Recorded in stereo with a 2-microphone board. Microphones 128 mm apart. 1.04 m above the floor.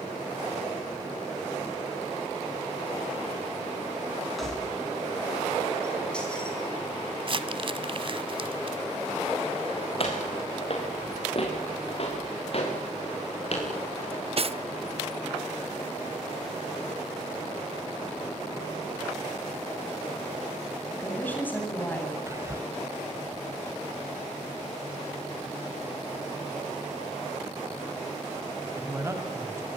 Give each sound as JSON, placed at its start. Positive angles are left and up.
{"t": 4.4, "sound": "keys jangling", "side_deg": 0, "distance_m": 9.0}
{"t": 7.3, "sound": "crumpling", "side_deg": -45, "distance_m": 1.2}
{"t": 10.0, "sound": "footsteps", "side_deg": 45, "distance_m": 5.0}
{"t": 14.1, "sound": "cutlery clinking", "side_deg": -50, "distance_m": 0.8}
{"t": 20.9, "sound": "a woman speaking", "side_deg": 15, "distance_m": 8.0}
{"t": 22.3, "sound": "whispering", "side_deg": -20, "distance_m": 0.8}
{"t": 28.8, "sound": "a man speaking", "side_deg": -20, "distance_m": 5.5}